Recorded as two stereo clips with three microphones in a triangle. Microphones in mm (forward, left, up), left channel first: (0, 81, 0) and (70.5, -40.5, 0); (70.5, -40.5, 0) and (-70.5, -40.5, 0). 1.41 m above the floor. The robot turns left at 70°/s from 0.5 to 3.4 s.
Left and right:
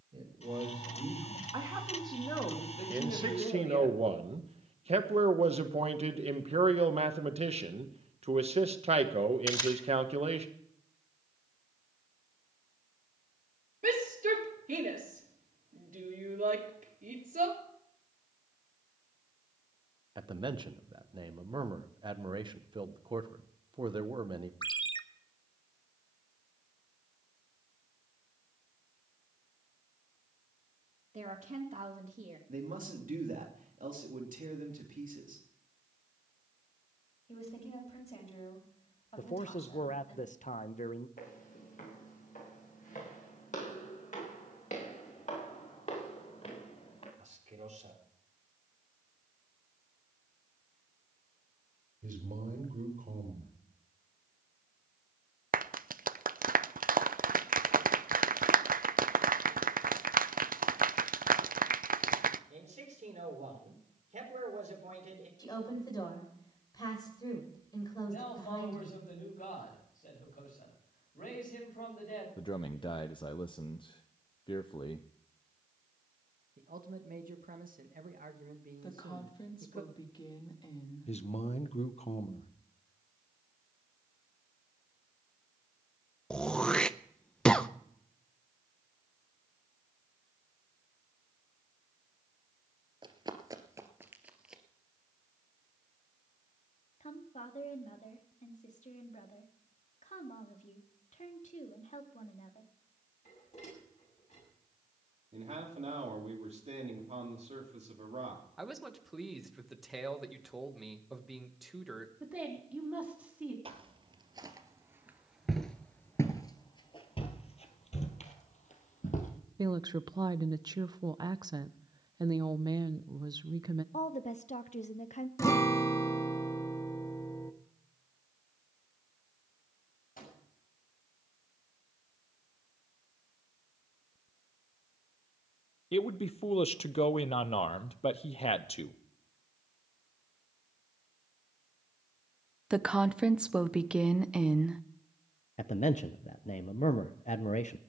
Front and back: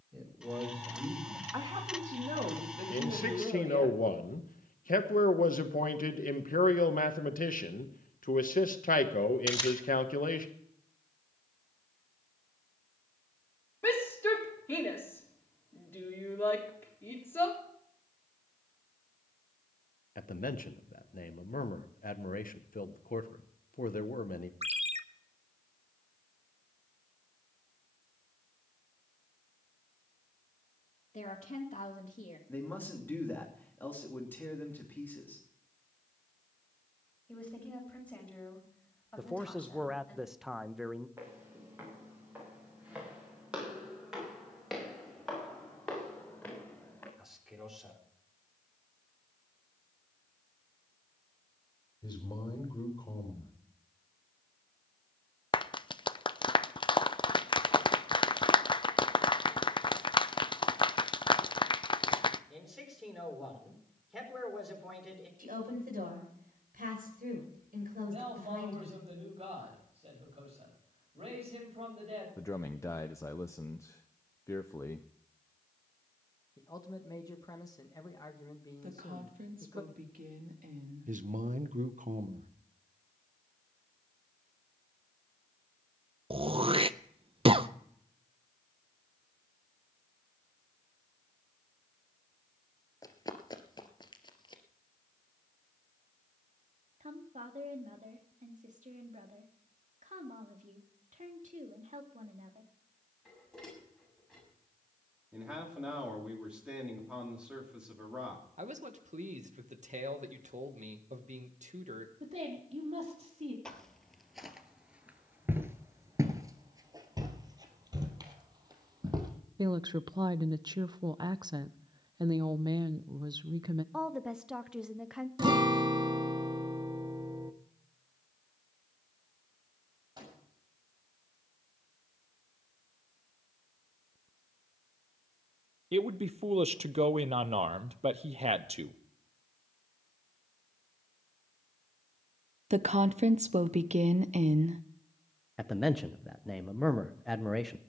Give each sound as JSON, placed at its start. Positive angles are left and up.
{"t": 0.1, "sound": "a man speaking", "azimuth_deg": -90, "distance_m": 3.5}
{"t": 1.5, "sound": "a woman speaking", "azimuth_deg": -115, "distance_m": 3.0}
{"t": 2.9, "sound": "a man speaking", "azimuth_deg": 20, "distance_m": 1.4}
{"t": 9.5, "sound": "a camera shutter", "azimuth_deg": 60, "distance_m": 3.5}
{"t": 13.8, "sound": "a shout", "azimuth_deg": -75, "distance_m": 4.5}
{"t": 20.1, "sound": "a man speaking", "azimuth_deg": -5, "distance_m": 1.1}
{"t": 24.6, "sound": "a ringtone", "azimuth_deg": 165, "distance_m": 0.7}
{"t": 31.1, "sound": "a woman speaking", "azimuth_deg": -35, "distance_m": 2.5}
{"t": 32.5, "sound": "a man speaking", "azimuth_deg": -80, "distance_m": 3.0}
{"t": 37.3, "sound": "a woman speaking", "azimuth_deg": 80, "distance_m": 6.0}
{"t": 39.2, "sound": "a man speaking", "azimuth_deg": 90, "distance_m": 0.8}
{"t": 41.2, "sound": "footsteps", "azimuth_deg": 110, "distance_m": 9.5}
{"t": 47.2, "sound": "a man speaking", "azimuth_deg": -95, "distance_m": 4.0}
{"t": 52.0, "sound": "a man speaking", "azimuth_deg": -60, "distance_m": 4.0}
{"t": 55.5, "sound": "a clap", "azimuth_deg": -60, "distance_m": 0.5}
{"t": 62.5, "sound": "a man speaking", "azimuth_deg": -90, "distance_m": 5.0}
{"t": 65.4, "sound": "a woman speaking", "azimuth_deg": 180, "distance_m": 6.5}
{"t": 68.1, "sound": "a man speaking", "azimuth_deg": 135, "distance_m": 9.5}
{"t": 72.4, "sound": "a man speaking", "azimuth_deg": 65, "distance_m": 0.6}
{"t": 76.6, "sound": "a man speaking", "azimuth_deg": -65, "distance_m": 1.6}
{"t": 78.8, "sound": "a woman speaking", "azimuth_deg": 175, "distance_m": 3.0}
{"t": 81.1, "sound": "a man speaking", "azimuth_deg": 155, "distance_m": 1.0}
{"t": 86.3, "sound": "throat clearing", "azimuth_deg": -160, "distance_m": 0.5}
{"t": 93.0, "sound": "running footsteps", "azimuth_deg": -45, "distance_m": 1.6}
{"t": 97.0, "sound": "a woman speaking", "azimuth_deg": 150, "distance_m": 2.0}
{"t": 103.2, "sound": "dishes clattering", "azimuth_deg": 85, "distance_m": 7.0}
{"t": 105.3, "sound": "a man speaking", "azimuth_deg": -100, "distance_m": 3.0}
{"t": 108.6, "sound": "a man speaking", "azimuth_deg": -150, "distance_m": 1.7}
{"t": 112.2, "sound": "a woman speaking", "azimuth_deg": -140, "distance_m": 3.5}
{"t": 113.7, "sound": "footsteps", "azimuth_deg": -85, "distance_m": 2.0}
{"t": 119.6, "sound": "a woman speaking", "azimuth_deg": -120, "distance_m": 0.6}
{"t": 123.9, "sound": "a woman speaking", "azimuth_deg": 95, "distance_m": 0.7}
{"t": 125.4, "sound": "a guitar", "azimuth_deg": 165, "distance_m": 0.9}
{"t": 130.2, "sound": "a microwave", "azimuth_deg": 120, "distance_m": 6.5}
{"t": 135.9, "sound": "a man speaking", "azimuth_deg": 150, "distance_m": 0.6}
{"t": 142.7, "sound": "a woman speaking", "azimuth_deg": -145, "distance_m": 0.6}
{"t": 145.6, "sound": "a man speaking", "azimuth_deg": 90, "distance_m": 0.5}